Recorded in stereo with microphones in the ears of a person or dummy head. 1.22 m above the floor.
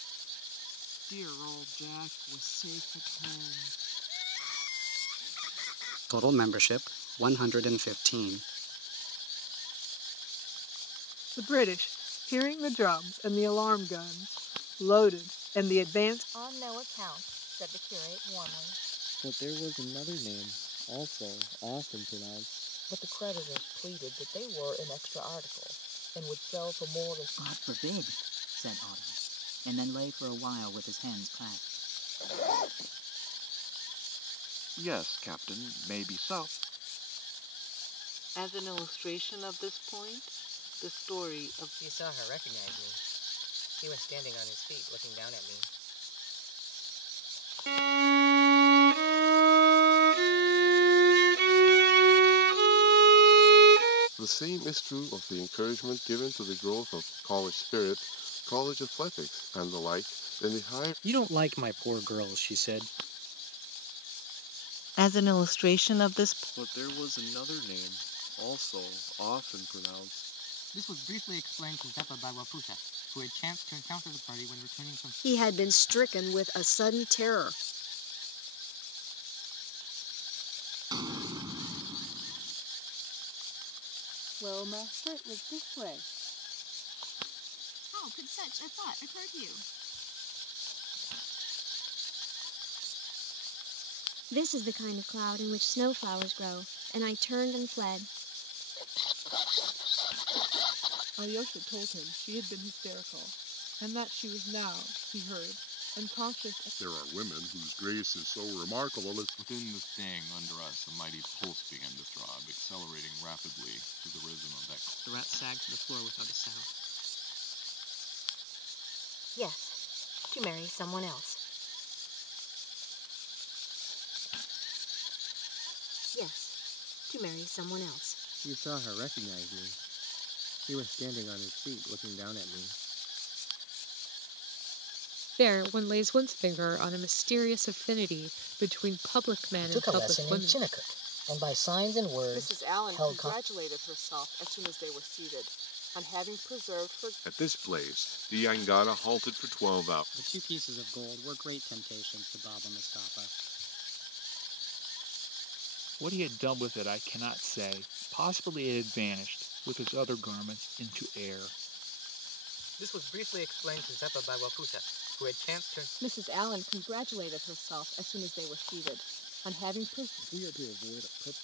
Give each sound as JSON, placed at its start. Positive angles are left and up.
{"t": 1.1, "sound": "a woman speaking", "side_deg": 90}
{"t": 4.1, "sound": "crying", "side_deg": 85}
{"t": 6.1, "sound": "a man speaking", "side_deg": -75}
{"t": 11.4, "sound": "a woman speaking", "side_deg": 15}
{"t": 16.3, "sound": "a woman speaking", "side_deg": -20}
{"t": 19.2, "sound": "a man speaking", "side_deg": 5}
{"t": 22.9, "sound": "a woman speaking", "side_deg": 10}
{"t": 27.4, "sound": "a man speaking", "side_deg": -80}
{"t": 32.2, "sound": "a zipper", "side_deg": 45}
{"t": 34.8, "sound": "a man speaking", "side_deg": -5}
{"t": 38.4, "sound": "a woman speaking", "side_deg": 5}
{"t": 41.8, "sound": "a man speaking", "side_deg": 70}
{"t": 47.7, "sound": "a violin", "side_deg": -50}
{"t": 54.2, "sound": "a man speaking", "side_deg": 20}
{"t": 61.0, "sound": "a man speaking", "side_deg": -45}
{"t": 65.0, "sound": "a woman speaking", "side_deg": 60}
{"t": 66.6, "sound": "a man speaking", "side_deg": 75}
{"t": 70.7, "sound": "a man speaking", "side_deg": 20}
{"t": 75.2, "sound": "a woman speaking", "side_deg": 65}
{"t": 80.9, "sound": "an explosion", "side_deg": -25}
{"t": 84.4, "sound": "a woman speaking", "side_deg": -5}
{"t": 87.9, "sound": "a woman speaking", "side_deg": 70}
{"t": 94.3, "sound": "a woman speaking", "side_deg": -65}
{"t": 98.8, "sound": "a squeak", "side_deg": 30}
{"t": 101.2, "sound": "a woman speaking", "side_deg": -40}
{"t": 106.8, "sound": "a man speaking", "side_deg": -20}
{"t": 109.4, "sound": "a man speaking", "side_deg": 10}
{"t": 115.1, "sound": "a man speaking", "side_deg": 35}
{"t": 119.4, "sound": "a woman speaking", "side_deg": 15}
{"t": 126.1, "sound": "a woman speaking", "side_deg": 65}
{"t": 128.4, "sound": "a man speaking", "side_deg": -20}
{"t": 135.4, "sound": "a woman speaking", "side_deg": -55}
{"t": 139.6, "sound": "a man speaking", "side_deg": -25}
{"t": 142.3, "sound": "a woman speaking", "side_deg": -25}
{"t": 147.2, "sound": "a man speaking", "side_deg": 75}
{"t": 150.1, "sound": "a man speaking", "side_deg": -30}
{"t": 156.0, "sound": "a man speaking", "side_deg": -40}
{"t": 162.8, "sound": "a man speaking", "side_deg": 70}
{"t": 166.0, "sound": "a woman speaking", "side_deg": -30}
{"t": 170.2, "sound": "a man speaking", "side_deg": 40}